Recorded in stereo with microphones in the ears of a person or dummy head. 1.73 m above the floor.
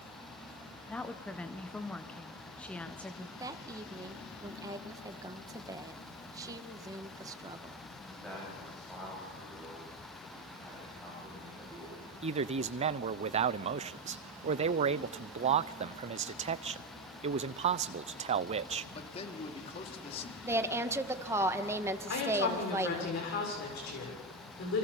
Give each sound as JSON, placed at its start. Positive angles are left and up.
{"t": 0.9, "sound": "a woman speaking", "side_deg": 10, "distance_m": 1.3}
{"t": 3.4, "sound": "a woman speaking", "side_deg": -25, "distance_m": 1.7}
{"t": 8.0, "sound": "a man speaking", "side_deg": 5, "distance_m": 9.0}
{"t": 12.2, "sound": "a man speaking", "side_deg": -35, "distance_m": 0.6}
{"t": 18.9, "sound": "a man speaking", "side_deg": 35, "distance_m": 3.5}
{"t": 20.4, "sound": "a woman speaking", "side_deg": -15, "distance_m": 1.6}
{"t": 22.1, "sound": "a woman speaking", "side_deg": 70, "distance_m": 7.0}